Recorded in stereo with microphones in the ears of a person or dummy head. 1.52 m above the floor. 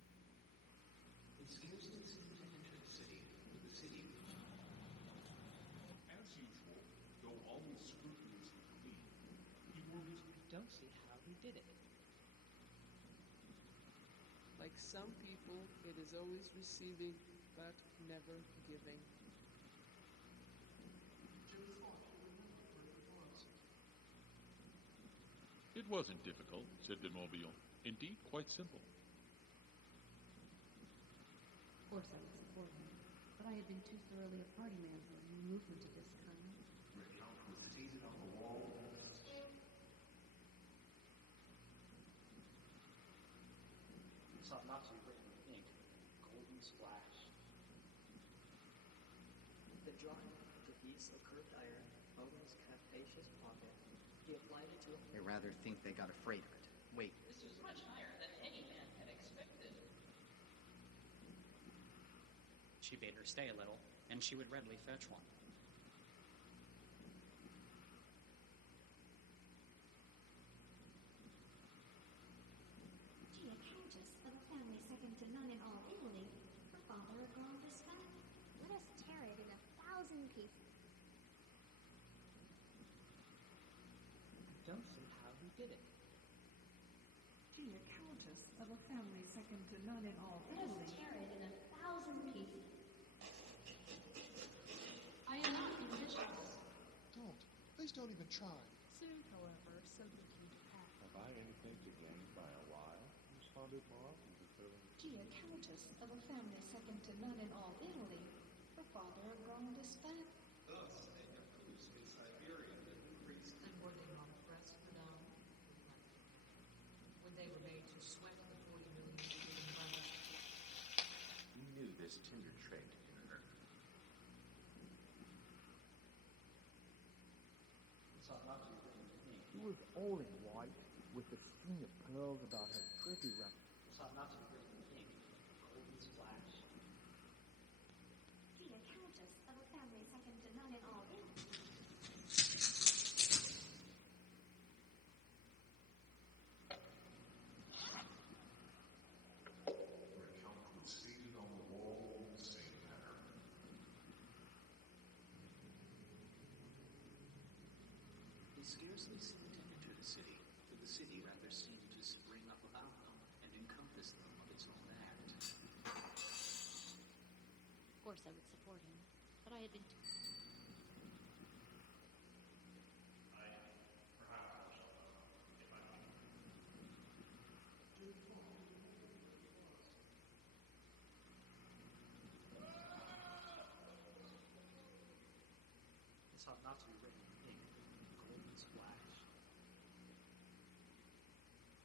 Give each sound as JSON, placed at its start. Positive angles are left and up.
{"t": 1.4, "sound": "a man speaking", "side_deg": 30, "distance_m": 6.0}
{"t": 4.1, "sound": "keys jangling", "side_deg": 30, "distance_m": 0.9}
{"t": 6.1, "sound": "a man speaking", "side_deg": 75, "distance_m": 1.9}
{"t": 10.3, "sound": "a man speaking", "side_deg": -35, "distance_m": 0.9}
{"t": 14.6, "sound": "a woman speaking", "side_deg": 20, "distance_m": 0.8}
{"t": 21.5, "sound": "a woman speaking", "side_deg": -75, "distance_m": 5.0}
{"t": 25.8, "sound": "a man speaking", "side_deg": 10, "distance_m": 0.5}
{"t": 31.9, "sound": "a woman speaking", "side_deg": -50, "distance_m": 1.0}
{"t": 36.9, "sound": "a man speaking", "side_deg": 20, "distance_m": 8.5}
{"t": 39.2, "sound": "a violin", "side_deg": 40, "distance_m": 2.5}
{"t": 44.4, "sound": "a man speaking", "side_deg": -30, "distance_m": 2.5}
{"t": 49.9, "sound": "a man speaking", "side_deg": 85, "distance_m": 3.0}
{"t": 55.1, "sound": "a man speaking", "side_deg": 70, "distance_m": 0.7}
{"t": 57.3, "sound": "a woman speaking", "side_deg": 40, "distance_m": 6.5}
{"t": 62.8, "sound": "a man speaking", "side_deg": -65, "distance_m": 0.7}
{"t": 73.3, "sound": "a woman speaking", "side_deg": -80, "distance_m": 2.0}
{"t": 78.6, "sound": "a woman speaking", "side_deg": -80, "distance_m": 0.5}
{"t": 84.5, "sound": "a man speaking", "side_deg": -35, "distance_m": 1.2}
{"t": 87.5, "sound": "a woman speaking", "side_deg": -10, "distance_m": 2.0}
{"t": 90.5, "sound": "a woman speaking", "side_deg": 35, "distance_m": 9.0}
{"t": 93.2, "sound": "chopping", "side_deg": -60, "distance_m": 3.0}
{"t": 95.3, "sound": "a woman speaking", "side_deg": -80, "distance_m": 6.0}
{"t": 97.1, "sound": "a man speaking", "side_deg": 30, "distance_m": 1.0}
{"t": 98.9, "sound": "a woman speaking", "side_deg": 65, "distance_m": 0.8}
{"t": 101.0, "sound": "a man speaking", "side_deg": -30, "distance_m": 0.7}
{"t": 105.0, "sound": "a woman speaking", "side_deg": -30, "distance_m": 2.5}
{"t": 110.6, "sound": "a man speaking", "side_deg": -60, "distance_m": 7.5}
{"t": 113.6, "sound": "a woman speaking", "side_deg": -80, "distance_m": 5.0}
{"t": 119.2, "sound": "frying", "side_deg": 40, "distance_m": 1.5}
{"t": 121.5, "sound": "a man speaking", "side_deg": -70, "distance_m": 1.5}
{"t": 128.1, "sound": "a man speaking", "side_deg": -40, "distance_m": 2.5}
{"t": 129.5, "sound": "a man speaking", "side_deg": -15, "distance_m": 0.5}
{"t": 132.5, "sound": "a bicycle bell", "side_deg": 40, "distance_m": 3.0}
{"t": 133.8, "sound": "a man speaking", "side_deg": 30, "distance_m": 6.5}
{"t": 138.6, "sound": "a woman speaking", "side_deg": 5, "distance_m": 3.0}
{"t": 141.4, "sound": "tearing paper", "side_deg": 55, "distance_m": 3.5}
{"t": 146.7, "sound": "a zipper", "side_deg": 10, "distance_m": 2.5}
{"t": 150.1, "sound": "a man speaking", "side_deg": -10, "distance_m": 9.0}
{"t": 155.3, "sound": "footsteps", "side_deg": -50, "distance_m": 4.5}
{"t": 158.6, "sound": "a man speaking", "side_deg": -75, "distance_m": 4.0}
{"t": 165.4, "sound": "a clunk", "side_deg": 70, "distance_m": 2.5}
{"t": 168.0, "sound": "a woman speaking", "side_deg": 0, "distance_m": 0.7}
{"t": 170.0, "sound": "a bicycle bell", "side_deg": 40, "distance_m": 3.0}
{"t": 173.3, "sound": "a man speaking", "side_deg": -65, "distance_m": 7.0}
{"t": 177.9, "sound": "a woman speaking", "side_deg": -55, "distance_m": 7.5}
{"t": 182.5, "sound": "crying", "side_deg": -45, "distance_m": 3.5}
{"t": 186.3, "sound": "a man speaking", "side_deg": -90, "distance_m": 1.1}